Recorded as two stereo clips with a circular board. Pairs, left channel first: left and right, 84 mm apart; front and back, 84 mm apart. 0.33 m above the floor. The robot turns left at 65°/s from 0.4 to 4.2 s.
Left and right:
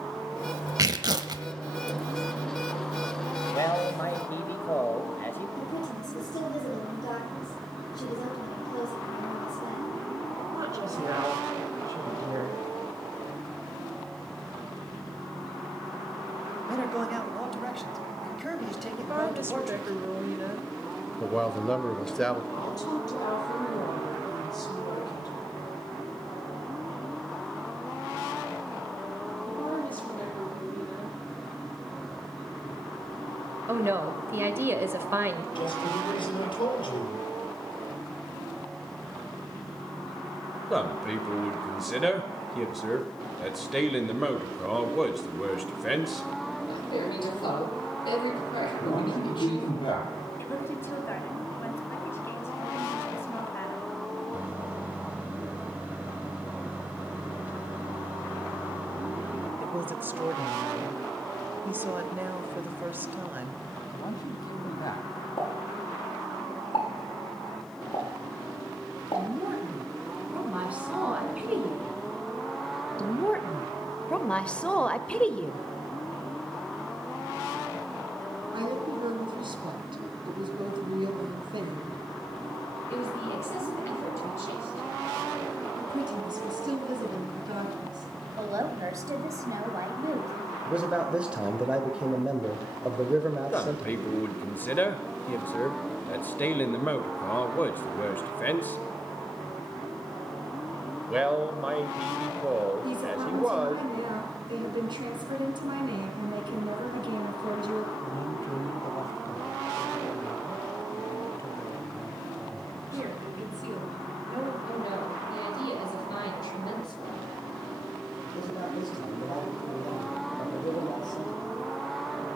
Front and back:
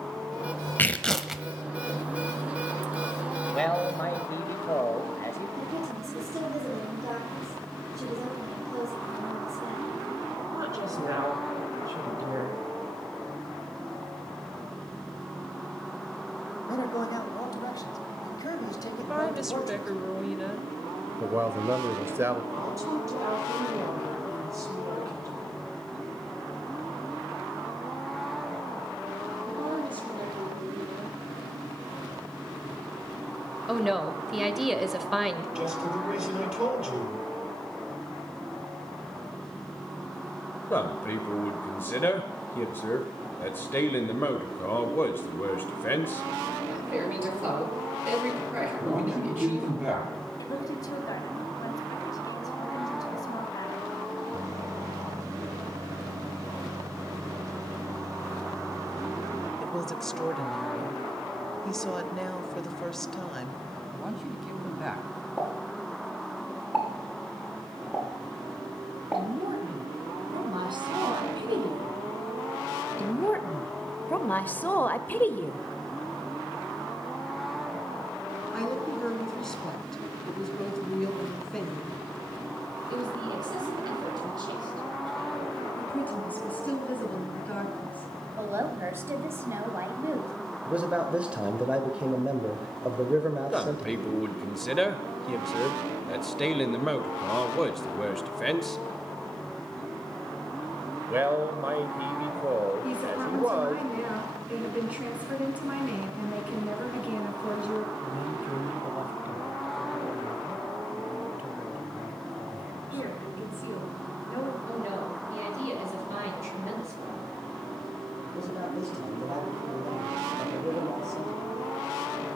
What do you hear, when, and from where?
0.8 s tearing paper: 60° right, 1.0 m; by 1.4 s 105° right, 1.0 m
3.5 s a man speaking: 85° left, 1.1 m; by 5.5 s 40° left, 1.1 m
5.6 s a woman speaking: 130° left, 8.5 m
10.5 s a woman speaking: 135° right, 4 m
16.7 s a man speaking: 5° left, 2 m
19.0 s a woman speaking: 100° right, 0.9 m
21.2 s a man speaking: 165° left, 0.9 m
22.5 s a woman speaking: 130° left, 7.5 m
29.5 s a woman speaking: 160° left, 8.5 m
33.7 s a woman speaking: 95° right, 1.4 m
35.5 s a man speaking: 105° left, 6 m
40.7 s a man speaking: straight ahead, 1.3 m
46.7 s a man speaking: 115° left, 7 m
48.8 s a man speaking: 110° left, 7 m
50.4 s a woman speaking: 35° left, 3 m
54.3 s a microwave: 155° right, 1.3 m
59.6 s a woman speaking: 80° right, 0.8 m
63.9 s a man speaking: 95° left, 2 m
65.4 s a pop: 105° left, 5.5 m
69.2 s a woman speaking: 165° right, 3 m
73.0 s a woman speaking: 35° left, 0.9 m
78.5 s a woman speaking: 85° right, 3.5 m
82.9 s a woman speaking: 145° left, 8 m
85.8 s a woman speaking: 70° right, 4 m
88.4 s a woman speaking: 125° right, 2 m
90.7 s a man speaking: 140° right, 1.2 m
93.5 s a man speaking: 85° left, 0.9 m
101.1 s a man speaking: 155° right, 1.2 m
102.8 s a woman speaking: 105° right, 4.5 m
108.0 s a man speaking: 120° left, 1.7 m
112.9 s a woman speaking: 55° right, 3.5 m
114.7 s a woman speaking: 125° left, 7 m
118.3 s a man speaking: 125° left, 8 m